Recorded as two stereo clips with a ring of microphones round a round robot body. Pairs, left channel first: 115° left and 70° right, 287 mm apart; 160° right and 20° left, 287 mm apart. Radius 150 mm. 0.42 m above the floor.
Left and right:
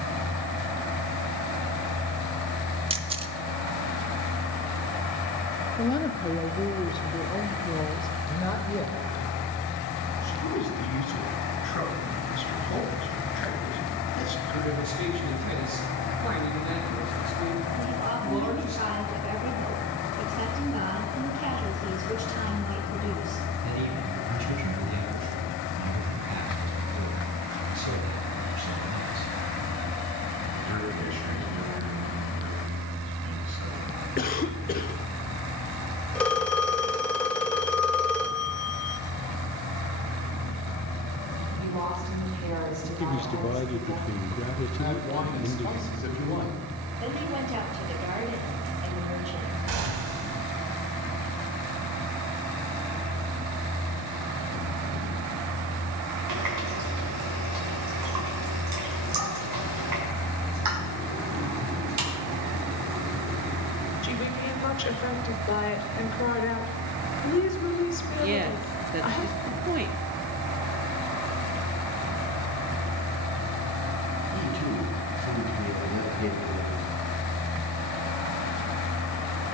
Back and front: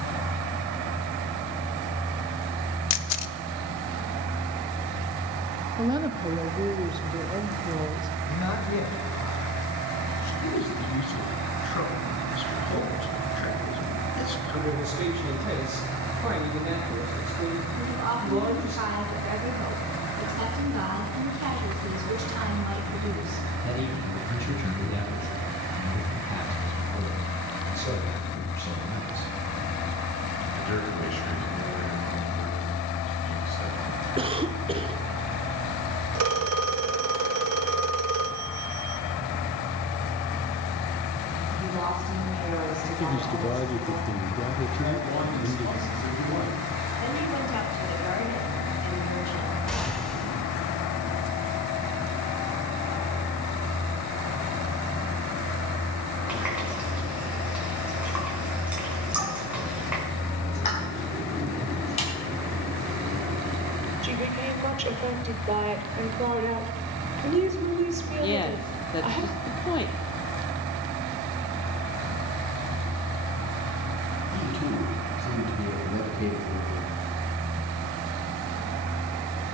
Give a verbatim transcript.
A lot of hello rulers were old rolls. Not yet. What is the use of troubling Mister Holmes with trifles of this kind? With a station intense, finding the naturalist excluded. We have often been deprived of every hope, expecting God and the casualties which time might produce. That evening, the preacher turned the average from the past to the forward, and so for several minutes. The derivation is nowhere among the being settled. He was divided between gratitude and indignation. Then he went up to the garden in Virginia. She became much affected by it and cried out, "Please release me a little." Yes, that's I just the point. He too seemed to be a left-handed woman.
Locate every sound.
2.9 s a camera shutter: 135° right, 0.7 m
5.8 s a woman speaking: 65° left, 0.8 m
8.3 s a man speaking: 170° right, 1.7 m
10.4 s a man speaking: 160° left, 3 m
14.5 s a man speaking: 60° right, 3.5 m
17.8 s a woman speaking: 15° right, 3 m
23.6 s a man speaking: 75° right, 5 m
30.5 s a man speaking: 115° right, 4.5 m
34.2 s a cough: 80° left, 1.0 m
36.1 s a phone ringing: 25° left, 1.2 m
41.5 s a woman speaking: 70° right, 4.5 m
43.0 s a man speaking: 155° left, 1.1 m
44.8 s a man speaking: 170° left, 3 m
47.0 s a woman speaking: 135° right, 3 m
49.7 s an explosion: 70° right, 0.9 m
56.3 s a running tap: 65° right, 3.5 m
60.5 s a pop: 90° right, 3 m
64.0 s a woman speaking: 80° left, 1.7 m
68.2 s a woman speaking: 95° right, 0.9 m
74.3 s a man speaking: 90° right, 4.5 m